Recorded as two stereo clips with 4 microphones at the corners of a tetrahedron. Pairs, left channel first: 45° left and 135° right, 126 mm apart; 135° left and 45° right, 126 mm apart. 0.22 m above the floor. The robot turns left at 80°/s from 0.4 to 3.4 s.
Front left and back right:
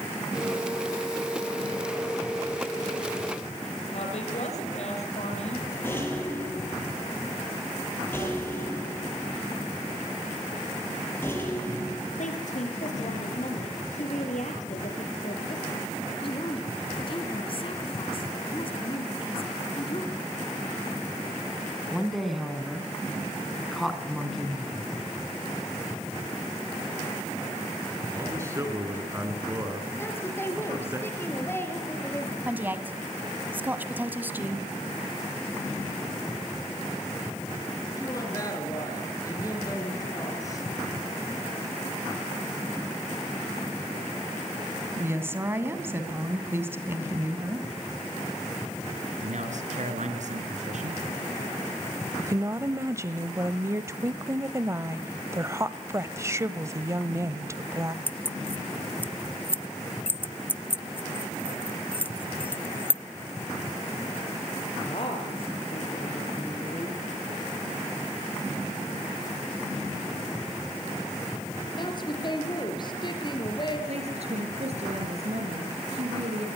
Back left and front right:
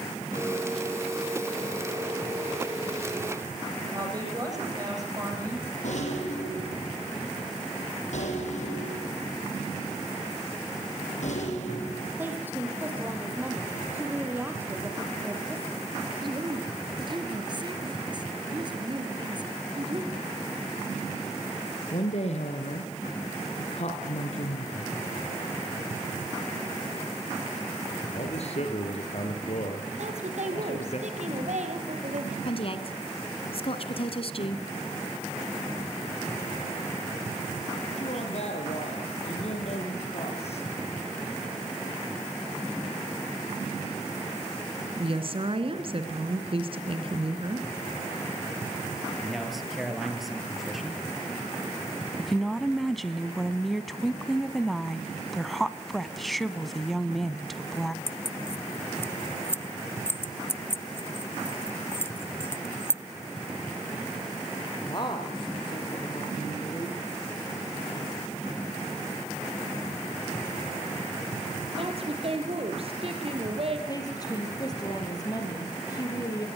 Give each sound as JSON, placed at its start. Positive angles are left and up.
{"t": 3.9, "sound": "a woman speaking", "azimuth_deg": 15, "distance_m": 9.0}
{"t": 5.8, "sound": "a rattle", "azimuth_deg": 120, "distance_m": 6.5}
{"t": 12.2, "sound": "a woman speaking", "azimuth_deg": 30, "distance_m": 5.0}
{"t": 16.2, "sound": "a woman speaking", "azimuth_deg": 5, "distance_m": 3.0}
{"t": 21.9, "sound": "a woman speaking", "azimuth_deg": 135, "distance_m": 3.0}
{"t": 28.1, "sound": "a man speaking", "azimuth_deg": 160, "distance_m": 3.5}
{"t": 30.0, "sound": "a woman speaking", "azimuth_deg": -30, "distance_m": 4.0}
{"t": 32.5, "sound": "a woman speaking", "azimuth_deg": 150, "distance_m": 1.5}
{"t": 38.0, "sound": "a woman speaking", "azimuth_deg": 105, "distance_m": 4.5}
{"t": 45.0, "sound": "a woman speaking", "azimuth_deg": -70, "distance_m": 2.5}
{"t": 49.2, "sound": "a man speaking", "azimuth_deg": -135, "distance_m": 4.0}
{"t": 52.2, "sound": "a woman speaking", "azimuth_deg": -135, "distance_m": 1.0}
{"t": 58.1, "sound": "keys jangling", "azimuth_deg": 100, "distance_m": 0.6}
{"t": 64.8, "sound": "a woman speaking", "azimuth_deg": 85, "distance_m": 5.5}
{"t": 71.8, "sound": "a woman speaking", "azimuth_deg": -5, "distance_m": 4.0}
{"t": 73.9, "sound": "a woman speaking", "azimuth_deg": -165, "distance_m": 5.5}